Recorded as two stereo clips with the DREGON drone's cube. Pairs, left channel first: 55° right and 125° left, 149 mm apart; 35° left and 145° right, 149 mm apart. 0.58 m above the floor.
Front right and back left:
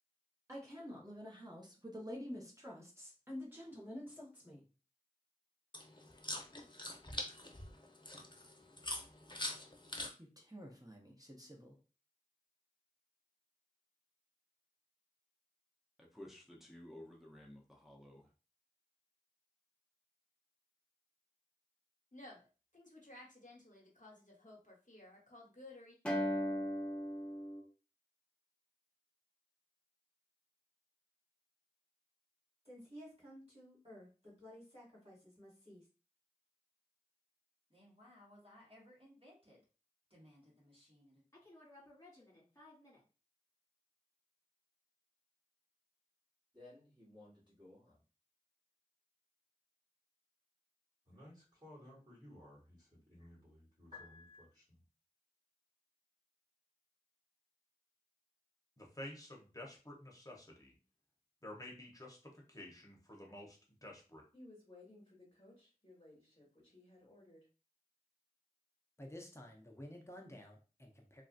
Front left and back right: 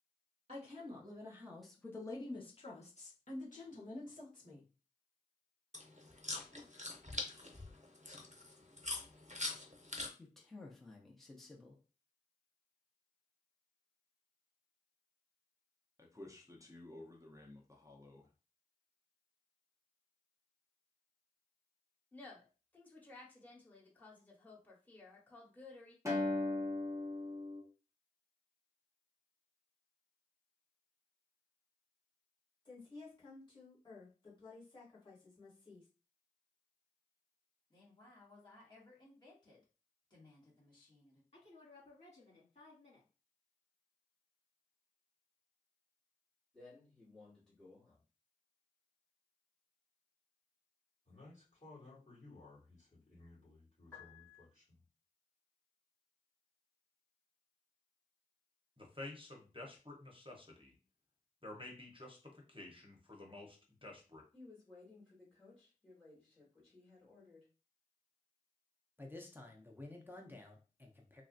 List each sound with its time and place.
0.5 s a woman speaking: 170° right, 0.9 m; by 4.7 s 45° left, 1.9 m
5.7 s chewing: 110° right, 0.5 m
10.2 s a man speaking: 120° left, 0.7 m
16.0 s a man speaking: 150° right, 0.6 m
22.1 s a woman speaking: 45° right, 1.0 m
26.1 s a guitar: 125° right, 0.8 m
32.6 s a woman speaking: 90° left, 1.9 m
37.7 s a woman speaking: 85° left, 1.5 m
41.3 s a woman speaking: 10° left, 1.7 m
46.5 s a man speaking: 115° left, 1.3 m
51.0 s a man speaking: 70° left, 2 m
53.9 s a piano: 105° left, 1.5 m
58.8 s a man speaking: 110° right, 0.8 m
64.3 s a woman speaking: 55° right, 1.3 m
69.0 s a man speaking: 95° right, 0.6 m